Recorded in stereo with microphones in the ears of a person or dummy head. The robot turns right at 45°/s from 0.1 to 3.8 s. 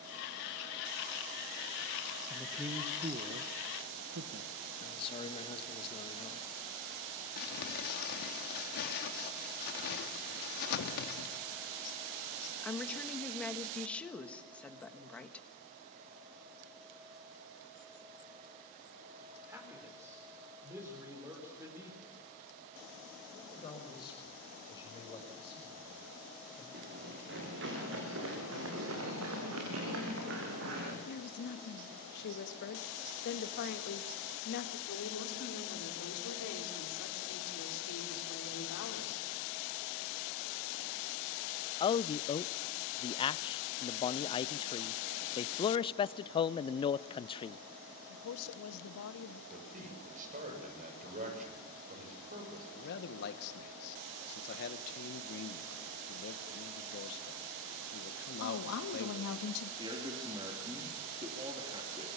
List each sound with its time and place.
2.3 s a man speaking: 5° left (ahead or behind), 1.1 m; by 4.5 s 55° right (ahead or behind), 1.1 m
4.8 s a man speaking: 30° left (ahead or behind), 2 m
7.4 s crumpling: 55° left (ahead or behind), 1.5 m
12.6 s a woman speaking: 5° left (ahead or behind), 1.6 m
19.5 s a man speaking: 10° right (ahead or behind), 5 m
23.3 s a man speaking: 25° left (ahead or behind), 6.5 m
26.7 s running footsteps: 55° right (ahead or behind), 7 m; by 31.0 s 65° right (ahead or behind), 7 m
31.1 s a woman speaking: 60° left (ahead or behind), 2 m
34.9 s a woman speaking: 75° left (ahead or behind), 4 m
41.8 s a man speaking: 30° left (ahead or behind), 0.6 m
48.1 s a woman speaking: 75° left (ahead or behind), 1.3 m
49.5 s a man speaking: 45° right (ahead or behind), 7 m
52.8 s a man speaking: 55° left (ahead or behind), 1.8 m
58.4 s a woman speaking: 80° left, 2 m
59.8 s a man speaking: 25° right (ahead or behind), 3.5 m